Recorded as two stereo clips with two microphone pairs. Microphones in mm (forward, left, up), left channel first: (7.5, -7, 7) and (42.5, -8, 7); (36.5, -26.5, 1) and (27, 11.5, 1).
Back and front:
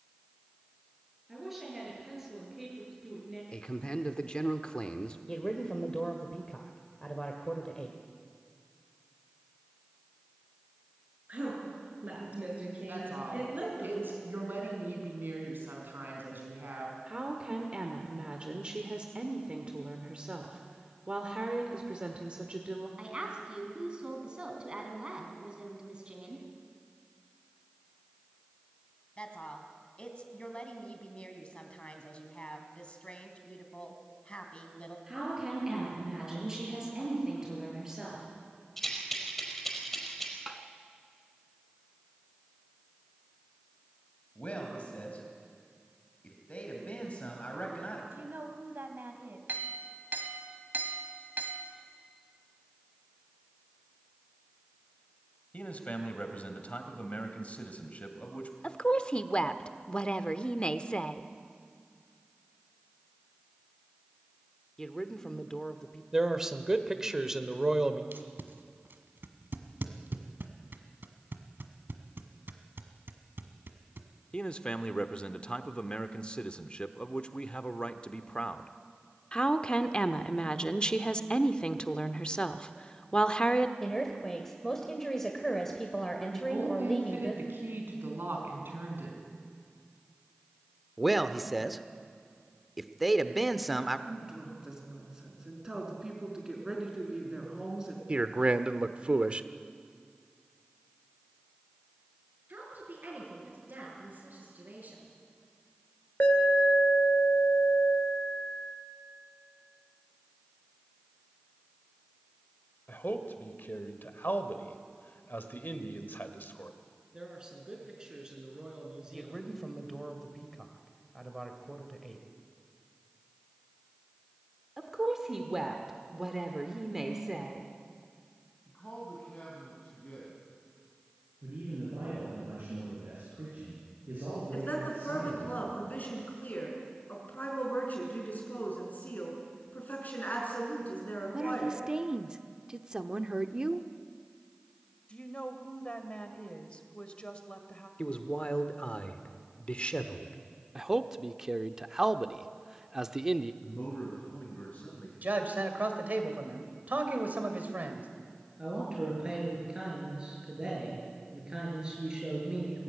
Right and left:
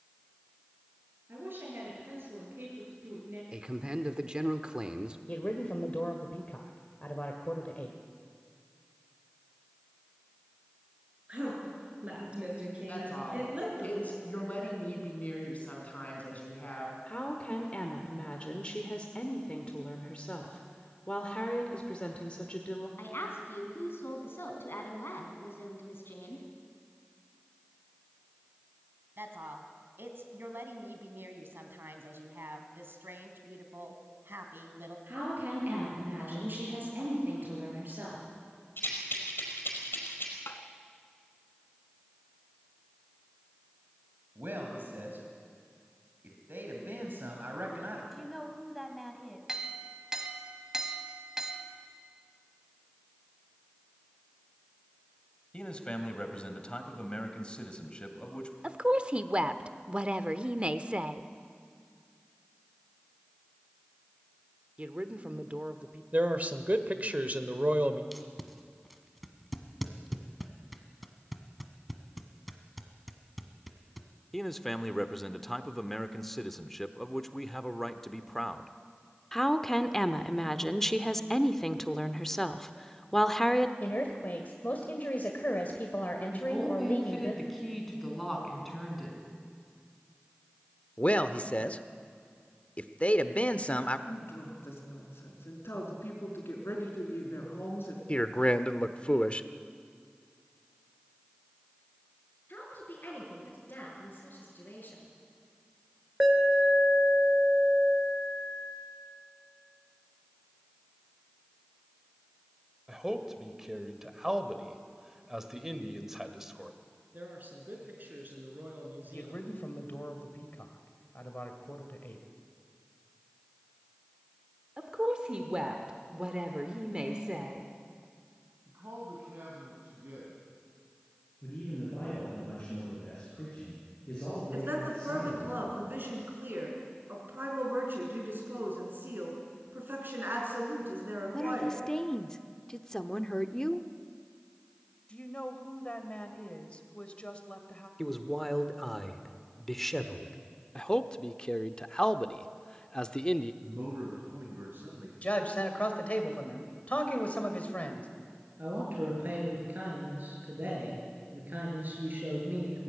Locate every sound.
1.3 s a woman speaking: 80° left, 8.5 m
3.5 s a man speaking: 145° left, 0.9 m
5.3 s a man speaking: 120° right, 1.5 m
11.3 s a woman speaking: 45° left, 8 m
12.9 s a woman speaking: 25° right, 5 m
17.1 s a woman speaking: 40° right, 1.7 m
23.0 s a woman speaking: 65° right, 4 m
29.2 s a woman speaking: 120° left, 3 m
35.1 s a woman speaking: 70° left, 8.5 m
38.8 s a rattle: 100° right, 5 m
40.5 s tapping: 85° right, 1.4 m
44.4 s a man speaking: 125° left, 3.5 m
48.1 s a woman speaking: 15° left, 2.5 m
49.5 s a clink: 30° left, 1.7 m
55.5 s a man speaking: 135° right, 2.5 m
58.6 s a woman speaking: 135° left, 0.9 m
64.8 s a man speaking: 110° left, 1.1 m
66.1 s a man speaking: 70° left, 1.3 m
68.1 s tape being pulled: 15° left, 1.5 m
74.3 s a man speaking: 150° right, 0.9 m
79.3 s a woman speaking: 145° right, 0.9 m
83.8 s a woman speaking: 105° right, 1.6 m
86.3 s a woman speaking: 10° left, 5 m
91.0 s a man speaking: 85° right, 0.9 m
94.1 s a woman speaking: 75° right, 4.5 m
98.1 s a man speaking: 35° right, 0.9 m
102.5 s a woman speaking: 35° right, 6.5 m
106.2 s an alarm: 170° right, 2.5 m
112.9 s a man speaking: 175° right, 1.6 m
117.1 s a man speaking: 70° left, 5 m
119.1 s a man speaking: 95° right, 2.5 m
124.8 s a woman speaking: 65° left, 1.5 m
128.7 s a man speaking: 115° left, 4 m
131.4 s a man speaking: straight ahead, 8 m
134.5 s a woman speaking: 135° left, 5.5 m
141.3 s a woman speaking: 30° right, 0.9 m
145.1 s a woman speaking: 130° right, 2 m
148.0 s a man speaking: 155° right, 1.5 m
150.8 s a man speaking: 50° right, 0.7 m
153.6 s a man speaking: 130° left, 5 m
155.2 s a man speaking: 30° right, 2.5 m
158.6 s a man speaking: 65° left, 7.5 m